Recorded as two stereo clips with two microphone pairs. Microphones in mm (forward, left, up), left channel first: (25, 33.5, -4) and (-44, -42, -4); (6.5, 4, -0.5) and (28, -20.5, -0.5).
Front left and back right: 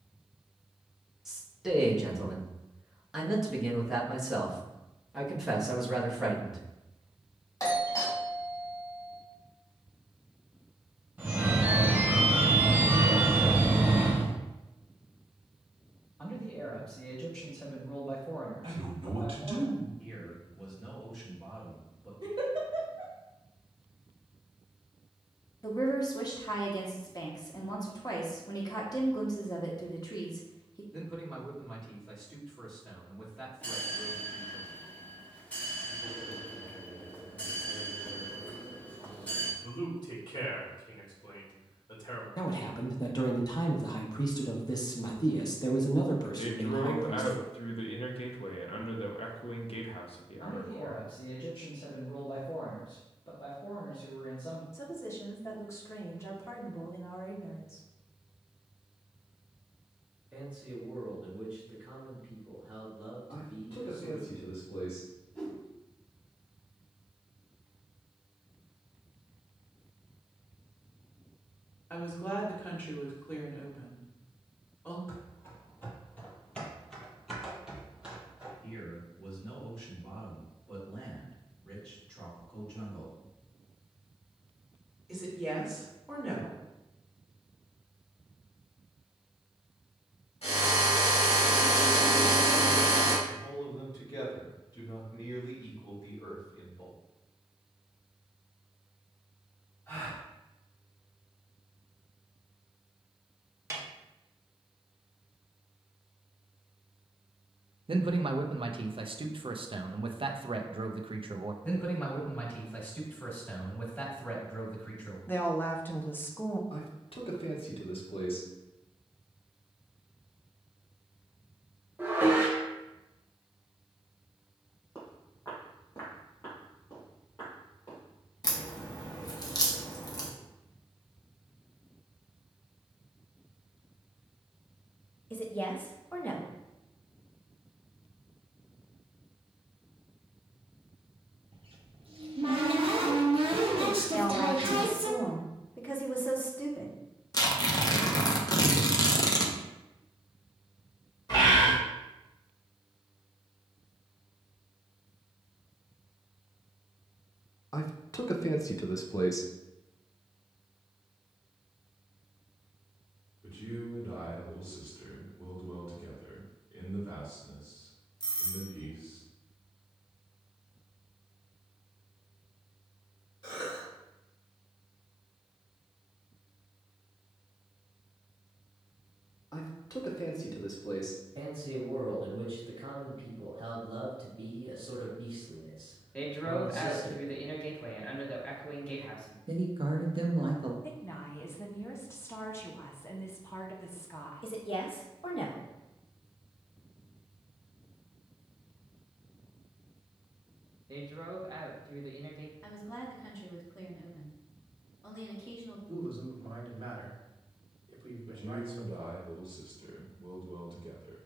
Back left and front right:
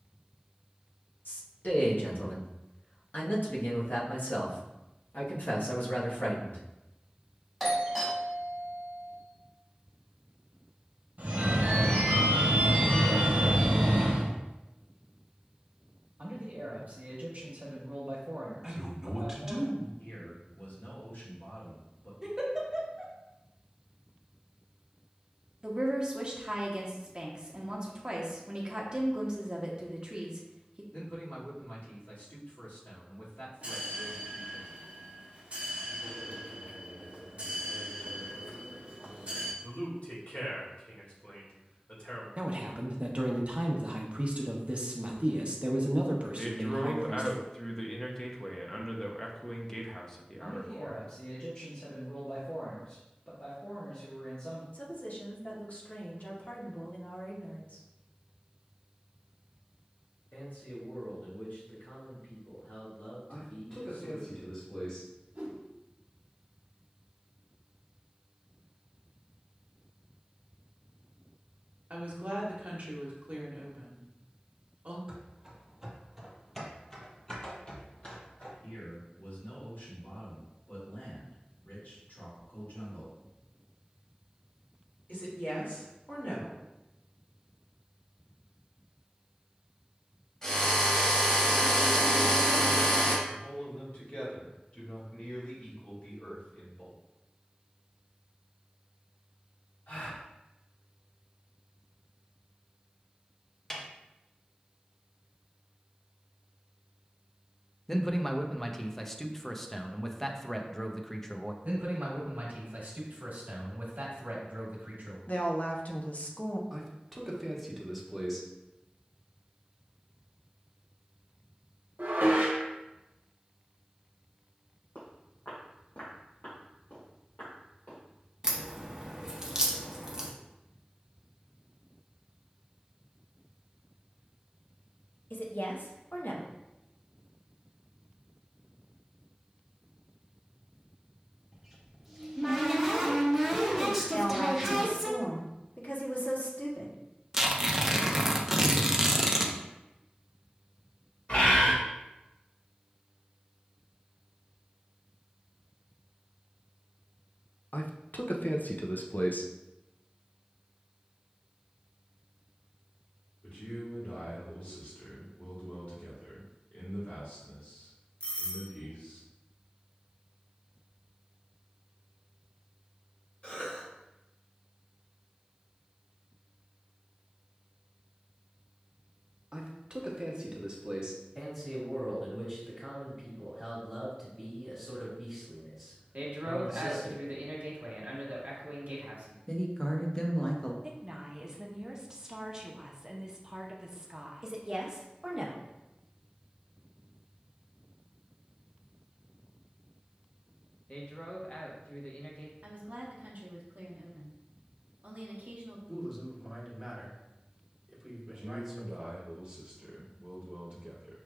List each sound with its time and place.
1.2 s a man speaking: 140° left, 1.1 m
7.6 s a doorbell: 45° left, 1.2 m
11.2 s a phone ringing: 60° right, 0.9 m
16.2 s a man speaking: 35° right, 1.1 m
18.6 s a man speaking: 125° right, 1.4 m
20.0 s a man speaking: 135° left, 1.8 m
22.2 s a giggle: 125° right, 1.3 m
25.6 s a woman speaking: 5° left, 0.9 m
30.9 s a man speaking: 135° left, 2.0 m
33.6 s a bell: 25° right, 0.8 m
39.6 s a man speaking: 90° left, 1.8 m
42.4 s a man speaking: straight ahead, 0.8 m
46.4 s a man speaking: 55° left, 0.7 m
50.4 s a man speaking: 80° left, 1.0 m
54.7 s a woman speaking: 105° left, 1.0 m
60.3 s a man speaking: 150° left, 2 m
63.3 s a man speaking: 70° left, 1.3 m
65.3 s a whoosh: 30° right, 1.3 m
71.9 s a woman speaking: 25° right, 1.2 m
75.1 s running footsteps: 5° left, 1.4 m; by 78.5 s 155° left, 1.6 m
78.6 s a man speaking: 130° left, 2 m
85.1 s a woman speaking: 140° left, 2.0 m
90.4 s a drill: 60° left, 1.5 m
93.2 s a man speaking: 90° left, 1.9 m
99.9 s a gasp: 115° left, 1.6 m
103.7 s a snare drum: 170° right, 0.8 m
107.9 s a man speaking: 150° right, 0.5 m
111.6 s a man speaking: 25° right, 1.3 m
115.3 s a woman speaking: 115° left, 0.6 m
116.7 s a man speaking: 40° left, 1.0 m
122.0 s dishes clattering: 65° right, 0.9 m
125.0 s footsteps: 125° left, 2.0 m; by 128.0 s 105° left, 4.5 m
128.4 s a crack: 10° left, 0.7 m
135.3 s a woman speaking: 120° left, 0.8 m
141.5 s a cupboard door: 130° right, 0.7 m
144.1 s a woman speaking: 115° left, 0.9 m
147.3 s tearing paper: 20° left, 0.5 m
151.3 s a bird: 90° left, 1.9 m
157.7 s a man speaking: 105° left, 0.5 m
163.4 s a man speaking: 155° left, 1.9 m
168.2 s a doorbell: 85° left, 0.7 m
173.4 s a cough: 90° left, 2.0 m
179.5 s a man speaking: 5° left, 0.9 m
181.3 s a man speaking: 130° right, 1.6 m
186.1 s a man speaking: 30° right, 1.3 m
189.5 s a woman speaking: 165° right, 0.8 m
190.8 s a woman speaking: straight ahead, 0.7 m
194.4 s a woman speaking: 20° left, 0.9 m
200.9 s a man speaking: straight behind, 1.0 m
202.6 s a woman speaking: 15° right, 0.9 m
205.9 s a man speaking: 140° right, 1.3 m
208.3 s a man speaking: 110° right, 0.9 m